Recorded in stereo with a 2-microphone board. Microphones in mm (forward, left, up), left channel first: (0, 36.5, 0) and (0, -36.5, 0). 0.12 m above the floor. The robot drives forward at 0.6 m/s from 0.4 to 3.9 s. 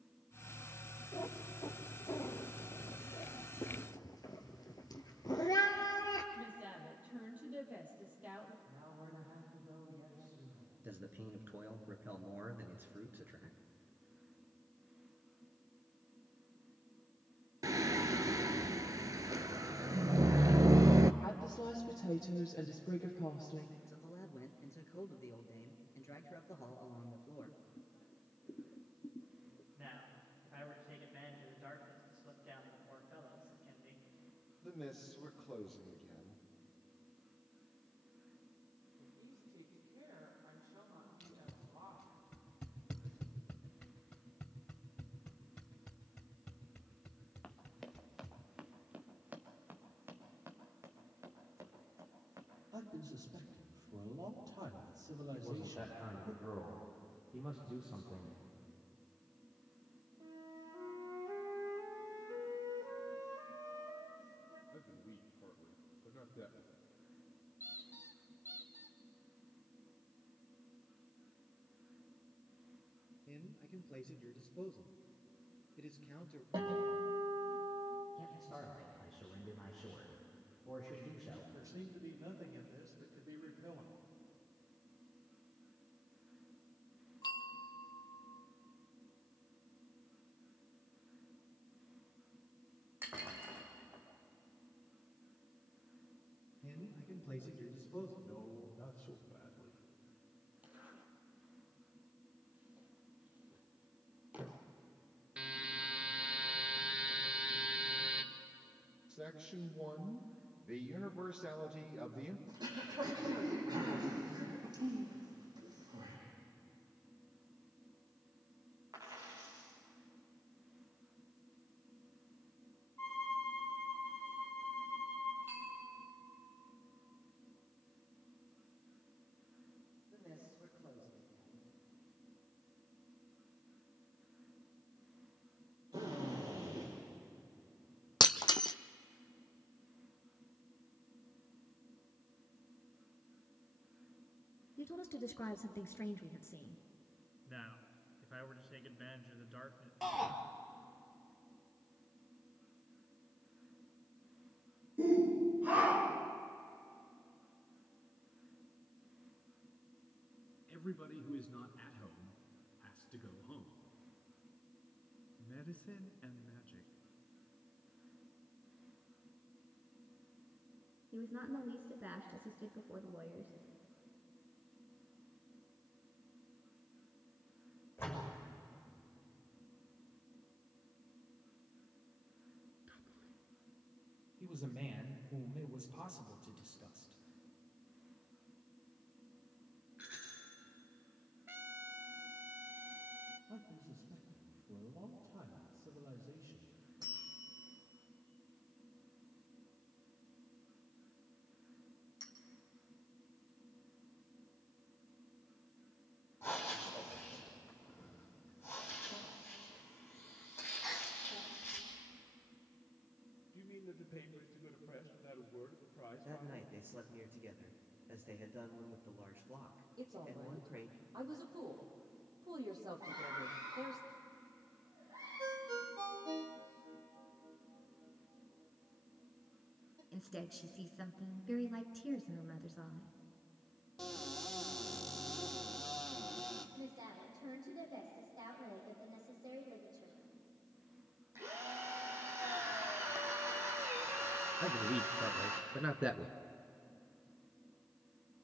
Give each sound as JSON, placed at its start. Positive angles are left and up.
{"t": 1.1, "sound": "a cat meowing", "side_deg": 35, "distance_m": 2.5}
{"t": 6.3, "sound": "a woman speaking", "side_deg": -25, "distance_m": 4.0}
{"t": 8.7, "sound": "a woman speaking", "side_deg": -80, "distance_m": 7.5}
{"t": 10.8, "sound": "a man speaking", "side_deg": -30, "distance_m": 2.0}
{"t": 17.6, "sound": "singing", "side_deg": -55, "distance_m": 0.6}
{"t": 21.2, "sound": "a woman speaking", "side_deg": 40, "distance_m": 2.5}
{"t": 23.9, "sound": "a man speaking", "side_deg": 45, "distance_m": 2.5}
{"t": 27.4, "sound": "boiling", "side_deg": 50, "distance_m": 1.4}
{"t": 29.8, "sound": "a man speaking", "side_deg": -15, "distance_m": 8.5}
{"t": 34.6, "sound": "a man speaking", "side_deg": 0, "distance_m": 3.5}
{"t": 39.0, "sound": "a woman speaking", "side_deg": -65, "distance_m": 9.0}
{"t": 41.2, "sound": "tape being pulled", "side_deg": 15, "distance_m": 2.5}
{"t": 47.4, "sound": "running footsteps", "side_deg": 15, "distance_m": 1.7}
{"t": 52.7, "sound": "a man speaking", "side_deg": -60, "distance_m": 3.5}
{"t": 55.3, "sound": "a man speaking", "side_deg": -10, "distance_m": 4.5}
{"t": 60.2, "sound": "a flute", "side_deg": -60, "distance_m": 2.5}
{"t": 64.7, "sound": "a man speaking", "side_deg": 40, "distance_m": 2.0}
{"t": 67.6, "sound": "a squeak", "side_deg": 35, "distance_m": 1.3}
{"t": 73.3, "sound": "a man speaking", "side_deg": 10, "distance_m": 2.0}
{"t": 76.5, "sound": "a guitar", "side_deg": -80, "distance_m": 4.5}
{"t": 78.2, "sound": "a man speaking", "side_deg": 0, "distance_m": 5.0}
{"t": 81.5, "sound": "a man speaking", "side_deg": -50, "distance_m": 5.5}
{"t": 87.2, "sound": "a bell", "side_deg": 70, "distance_m": 0.6}
{"t": 93.0, "sound": "dishes clattering", "side_deg": -25, "distance_m": 4.5}
{"t": 96.6, "sound": "a man speaking", "side_deg": 30, "distance_m": 7.5}
{"t": 98.2, "sound": "a man speaking", "side_deg": 20, "distance_m": 5.0}
{"t": 100.6, "sound": "a zipper", "side_deg": -20, "distance_m": 3.0}
{"t": 105.4, "sound": "a buzzer", "side_deg": -15, "distance_m": 1.6}
{"t": 109.1, "sound": "a man speaking", "side_deg": -10, "distance_m": 2.0}
{"t": 112.5, "sound": "throat clearing", "side_deg": -75, "distance_m": 6.5}
{"t": 118.9, "sound": "a dropped coin", "side_deg": -60, "distance_m": 5.5}
{"t": 123.0, "sound": "a violin", "side_deg": 25, "distance_m": 9.5}
{"t": 125.4, "sound": "a bell", "side_deg": -30, "distance_m": 3.5}
{"t": 130.1, "sound": "a man speaking", "side_deg": -20, "distance_m": 6.0}
{"t": 135.9, "sound": "a drill", "side_deg": -70, "distance_m": 9.5}
{"t": 138.2, "sound": "breaking glass", "side_deg": 85, "distance_m": 0.5}
{"t": 144.8, "sound": "a woman speaking", "side_deg": 35, "distance_m": 1.4}
{"t": 147.5, "sound": "a man speaking", "side_deg": -5, "distance_m": 1.2}
{"t": 150.0, "sound": "a shout", "side_deg": 0, "distance_m": 3.0}
{"t": 155.0, "sound": "a shout", "side_deg": -25, "distance_m": 1.9}
{"t": 160.7, "sound": "a man speaking", "side_deg": 15, "distance_m": 1.6}
{"t": 165.4, "sound": "a man speaking", "side_deg": 20, "distance_m": 1.1}
{"t": 171.1, "sound": "a woman speaking", "side_deg": -25, "distance_m": 1.6}
{"t": 178.0, "sound": "a door slam", "side_deg": 30, "distance_m": 6.5}
{"t": 182.9, "sound": "whispering", "side_deg": -20, "distance_m": 1.3}
{"t": 184.4, "sound": "a man speaking", "side_deg": -15, "distance_m": 3.0}
{"t": 190.0, "sound": "a bicycle bell", "side_deg": -20, "distance_m": 9.0}
{"t": 191.5, "sound": "a trumpet", "side_deg": -35, "distance_m": 0.6}
{"t": 193.5, "sound": "a man speaking", "side_deg": -55, "distance_m": 3.0}
{"t": 197.0, "sound": "a bell", "side_deg": -65, "distance_m": 7.5}
{"t": 202.2, "sound": "a clink", "side_deg": 65, "distance_m": 1.7}
{"t": 206.4, "sound": "breathing", "side_deg": 30, "distance_m": 6.0}
{"t": 210.8, "sound": "a gasp", "side_deg": 0, "distance_m": 1.8}
{"t": 213.5, "sound": "a man speaking", "side_deg": 50, "distance_m": 2.0}
{"t": 216.2, "sound": "a man speaking", "side_deg": -30, "distance_m": 3.0}
{"t": 220.0, "sound": "a woman speaking", "side_deg": -65, "distance_m": 4.0}
{"t": 223.0, "sound": "a scream", "side_deg": -70, "distance_m": 9.0}
{"t": 225.4, "sound": "a ringtone", "side_deg": -60, "distance_m": 3.0}
{"t": 230.1, "sound": "a woman speaking", "side_deg": 0, "distance_m": 1.8}
{"t": 234.0, "sound": "a cupboard door", "side_deg": 10, "distance_m": 2.0}
{"t": 236.8, "sound": "a woman speaking", "side_deg": -70, "distance_m": 8.0}
{"t": 241.3, "sound": "a drill", "side_deg": -35, "distance_m": 3.0}
{"t": 244.6, "sound": "a man speaking", "side_deg": -15, "distance_m": 1.1}